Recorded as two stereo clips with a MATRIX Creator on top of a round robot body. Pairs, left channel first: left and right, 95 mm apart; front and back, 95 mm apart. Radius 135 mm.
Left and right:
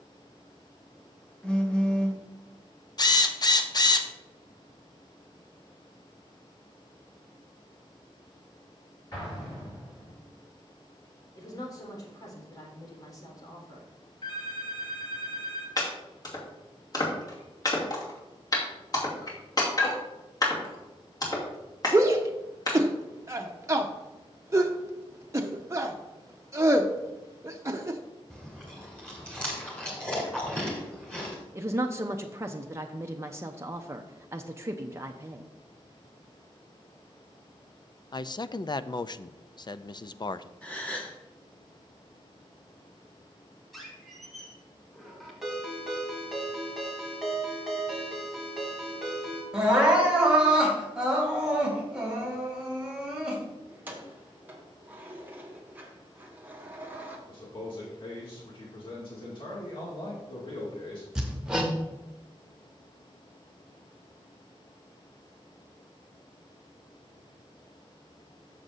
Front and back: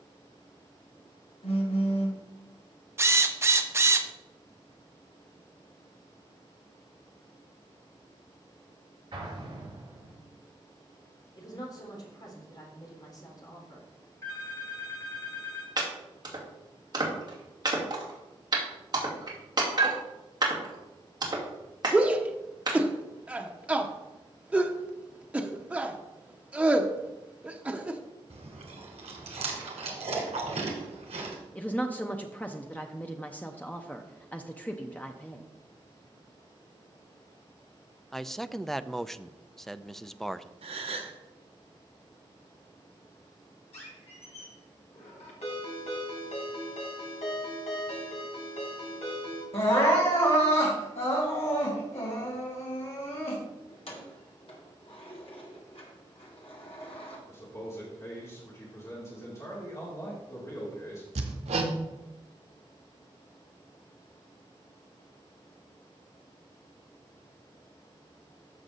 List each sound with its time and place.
1.4 s a phone buzzing: 10° left, 1.4 m
3.0 s a drill: 120° left, 0.9 m
9.1 s an explosion: 140° left, 5 m
11.3 s a woman speaking: 45° left, 4 m
14.2 s a phone ringing: 55° left, 4 m
15.8 s chopping: 140° left, 2.5 m
21.9 s a shout: 115° right, 0.9 m
28.3 s chewing: 170° left, 1.8 m
31.6 s a woman speaking: 60° right, 0.8 m
38.1 s a man speaking: 85° left, 0.5 m
40.6 s a gasp: 165° left, 1.1 m
43.7 s a squeak: straight ahead, 2 m
45.4 s a ringtone: straight ahead, 2.5 m
49.5 s crying: 10° right, 3 m
53.7 s keys jangling: 20° right, 1.7 m
57.3 s a man speaking: 60° left, 2.5 m
61.1 s hammering: 175° right, 0.7 m